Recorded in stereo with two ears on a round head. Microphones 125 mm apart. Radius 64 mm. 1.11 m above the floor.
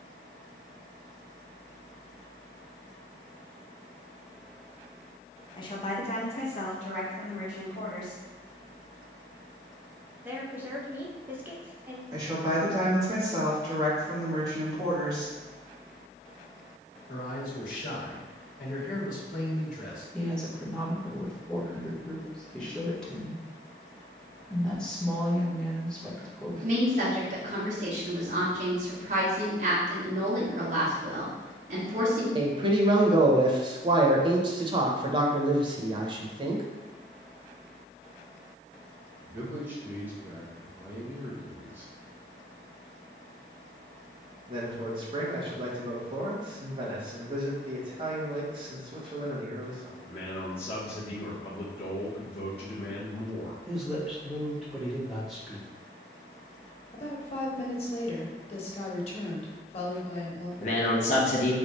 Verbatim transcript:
I shall buy the diamonds myself direct from the merchant importers. There are preserved meat, biscuits, and... I shall buy the diamonds myself direct from the merchant importers. Her eyes were shy, and her hair was plainly dressed. He has a chronometer worth four hundred rupees. He showed it to me. And that small young man in spectacles. The main subject of conversation was Aunt Jane's surprising act in annulling her last will and forcing... A pretty rum go if Squire ain't to talk for Doctor Livesey, I should think. Village dates back pioneer days. Then towards spring, I should like to go to Florence and Venice and visit the Italian lakes in Switzerland in the early summer. The man on subsidy or public dole could vote to demand more. His lips moved, but he did not speak. About five minutes later, this guy returned, followed by an elder. The man on subsidy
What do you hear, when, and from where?
5.6 s a woman speaking: 30° left (ahead or behind), 0.8 m; by 8.2 s 55° left (ahead or behind), 2.5 m
10.2 s a woman speaking: 15° right (ahead or behind), 0.7 m
12.1 s a woman speaking: 25° right (ahead or behind), 1.6 m
17.1 s a man speaking: 60° left (ahead or behind), 1.8 m
20.1 s a woman speaking: 5° left (ahead or behind), 1.2 m
26.6 s a woman speaking: 50° right (ahead or behind), 1.4 m
32.4 s a man speaking: 35° right (ahead or behind), 0.7 m
39.2 s a man speaking: 15° right (ahead or behind), 1.1 m
44.5 s a man speaking: 30° right (ahead or behind), 1.2 m
50.1 s a man speaking: 40° left (ahead or behind), 1.3 m
53.7 s a man speaking: 5° right (ahead or behind), 1.9 m
56.9 s a woman speaking: 45° left (ahead or behind), 1.2 m
60.6 s a man speaking: 50° left (ahead or behind), 1.2 m